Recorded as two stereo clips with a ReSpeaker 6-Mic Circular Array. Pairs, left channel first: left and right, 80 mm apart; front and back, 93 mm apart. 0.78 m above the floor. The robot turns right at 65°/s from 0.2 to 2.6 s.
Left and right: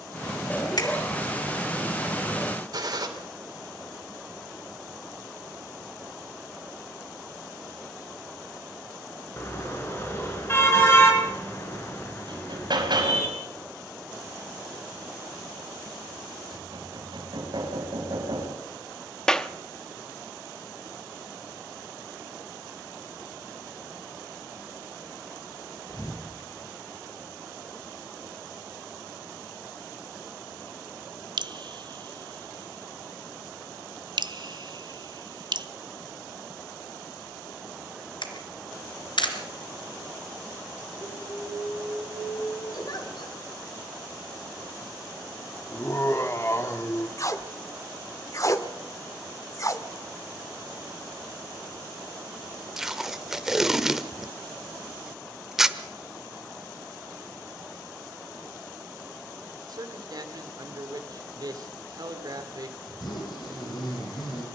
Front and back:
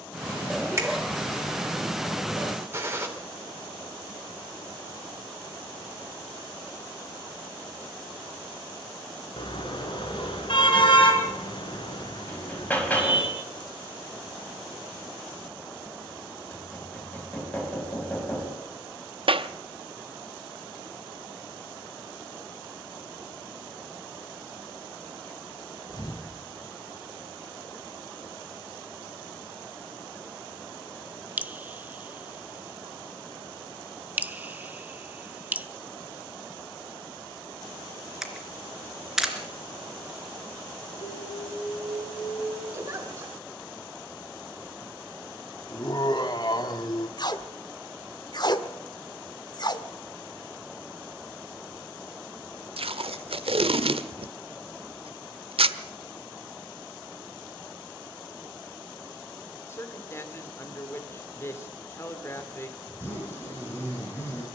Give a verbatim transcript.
Circumstances under which this telegraphic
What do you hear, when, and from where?
0.8 s a finger snap: 120° left, 3 m; by 1.0 s 135° left, 3 m
2.7 s a gunshot: 115° right, 3 m
9.4 s a car horn: 30° left, 4 m
12.3 s hammering: 75° right, 5 m
19.3 s a clap: 170° left, 0.8 m
25.9 s a thud: 45° left, 4.5 m
31.4 s dripping: 110° right, 0.8 m
38.2 s a camera shutter: 95° left, 3 m
41.0 s an alarm: 15° right, 7.5 m
42.7 s a giggle: 120° left, 2.5 m
45.7 s laughter: 35° left, 1.7 m
47.2 s tape being pulled: 40° left, 1.2 m
52.8 s tape being pulled: 175° right, 1.1 m
59.7 s a man speaking: 60° right, 2.5 m
62.9 s a zipper: 65° left, 7 m